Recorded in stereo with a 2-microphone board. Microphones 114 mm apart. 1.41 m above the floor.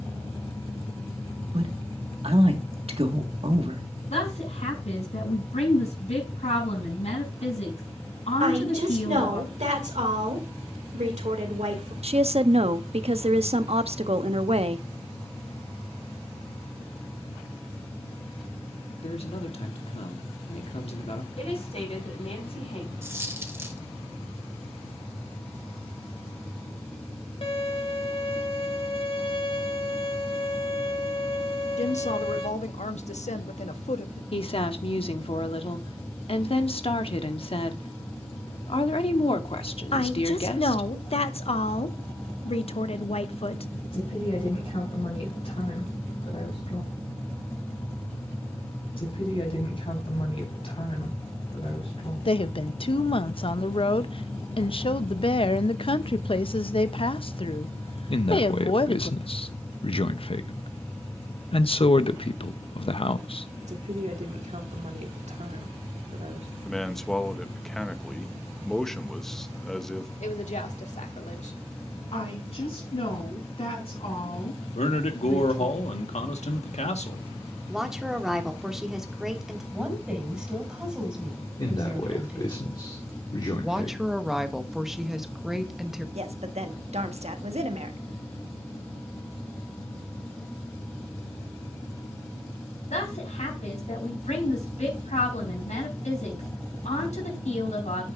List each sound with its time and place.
1.5 s a man speaking: 60° right (ahead or behind), 1.5 m
4.1 s a woman speaking: 70° left (ahead or behind), 6.5 m
8.4 s a woman speaking: 85° right, 2 m
12.0 s a woman speaking: 60° right (ahead or behind), 0.7 m
19.0 s a man speaking: 60° left (ahead or behind), 1.2 m
21.4 s a woman speaking: 60° left (ahead or behind), 6.5 m
23.0 s a dropped coin: 20° right (ahead or behind), 1.2 m
27.4 s a violin: 50° left (ahead or behind), 1.3 m
31.8 s a woman speaking: 80° left, 0.9 m
34.3 s a woman speaking: 55° left (ahead or behind), 0.9 m
39.9 s a woman speaking: 60° left (ahead or behind), 0.7 m
43.8 s a woman speaking: 60° left (ahead or behind), 5 m
48.9 s a woman speaking: 50° left (ahead or behind), 4.5 m
52.2 s a woman speaking: 50° left (ahead or behind), 0.6 m
58.1 s a man speaking: 55° left (ahead or behind), 0.6 m
63.6 s a woman speaking: 80° right, 1.6 m
66.7 s a man speaking: 5° left (ahead or behind), 0.8 m
70.2 s a woman speaking: 90° left, 1.7 m
72.1 s a woman speaking: 60° left (ahead or behind), 5.5 m
74.7 s a man speaking: 75° left (ahead or behind), 1.3 m
77.7 s a woman speaking: 5° right (ahead or behind), 1.3 m
79.7 s a woman speaking: 5° right (ahead or behind), 6 m
81.6 s a man speaking: 40° left (ahead or behind), 1.3 m
83.6 s a woman speaking: centre (ahead or behind), 1.0 m
86.2 s a woman speaking: 65° right (ahead or behind), 1.1 m
92.9 s a woman speaking: 85° left, 4.5 m